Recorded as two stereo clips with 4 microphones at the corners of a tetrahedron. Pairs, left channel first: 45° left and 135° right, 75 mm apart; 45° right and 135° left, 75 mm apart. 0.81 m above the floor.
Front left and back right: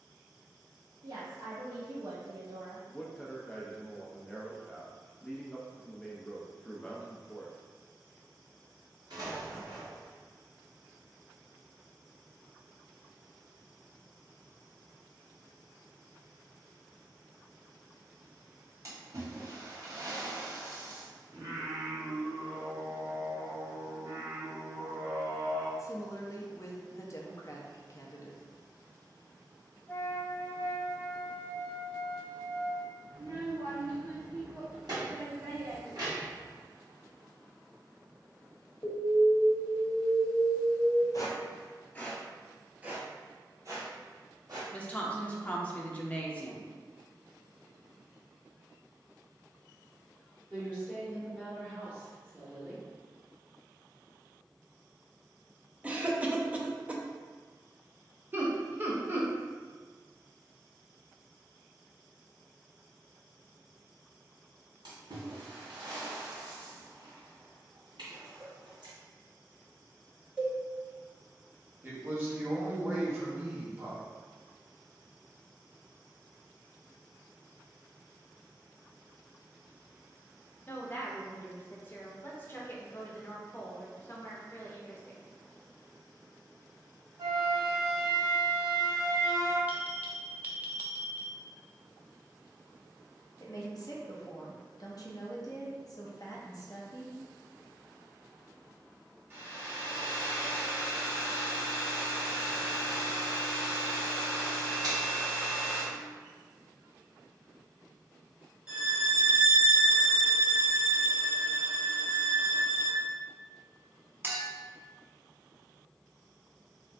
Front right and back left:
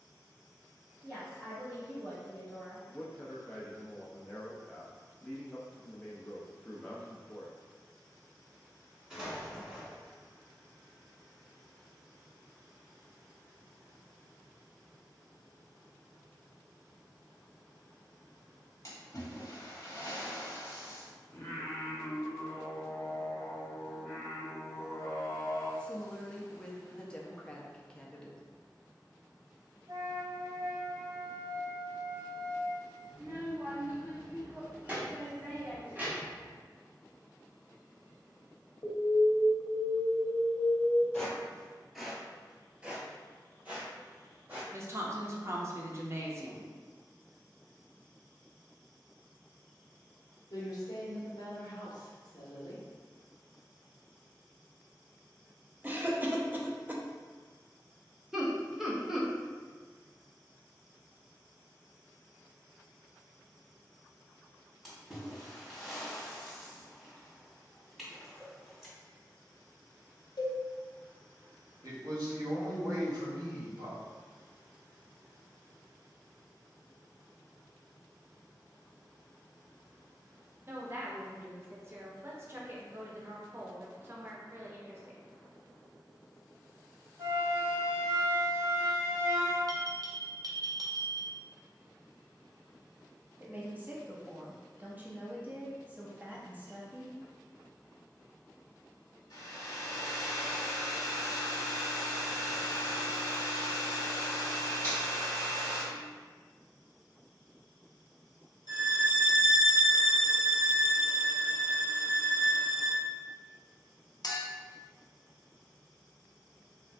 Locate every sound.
1.0 s a woman speaking: 160° right, 1.0 m
2.9 s a man speaking: 10° right, 0.7 m
9.1 s an explosion: 145° right, 1.7 m
18.9 s a splash: 90° right, 1.3 m
21.3 s singing: 100° right, 1.3 m
25.8 s a woman speaking: 25° left, 0.5 m
29.9 s a flute: 105° left, 0.5 m
33.1 s a child speaking: 160° right, 1.8 m
38.8 s an alarm: 10° right, 0.9 m
41.1 s footsteps: 35° left, 1.1 m; by 44.6 s 155° right, 1.8 m
44.7 s a woman speaking: 110° left, 0.6 m
50.5 s a woman speaking: 65° right, 1.3 m
55.8 s a cough: 170° left, 0.6 m
58.3 s laughter: 145° right, 0.8 m
64.8 s a splash: 135° right, 1.9 m
70.4 s a cowbell: 60° right, 0.9 m
71.8 s a man speaking: 165° left, 1.5 m
80.7 s a woman speaking: 95° left, 0.7 m
87.2 s a flute: 170° right, 1.8 m
89.7 s a bell: 155° left, 0.6 m
93.4 s a woman speaking: 70° left, 0.9 m
99.3 s a hair dryer: 75° right, 1.3 m
104.8 s a finger snap: 170° right, 2.0 m
108.7 s a violin: 60° right, 1.5 m
114.2 s a clink: 75° right, 0.6 m